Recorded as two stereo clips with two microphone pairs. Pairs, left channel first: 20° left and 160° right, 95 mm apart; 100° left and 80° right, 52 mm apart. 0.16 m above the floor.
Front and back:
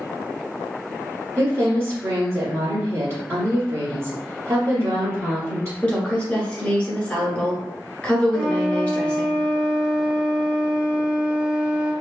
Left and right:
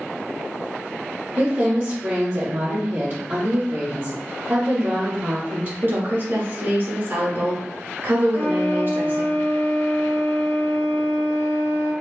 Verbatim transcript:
Your famous friends at Modern Hit, under your fragrance, have been drawn upon for you to put on crisp lettuce leaves in a salad bowl, covered with a mayonnaise dressing.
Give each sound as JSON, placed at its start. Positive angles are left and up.
{"t": 1.4, "sound": "a woman speaking", "azimuth_deg": -115, "distance_m": 1.7}
{"t": 5.8, "sound": "a woman speaking", "azimuth_deg": -55, "distance_m": 1.7}
{"t": 8.3, "sound": "a flute", "azimuth_deg": 135, "distance_m": 1.6}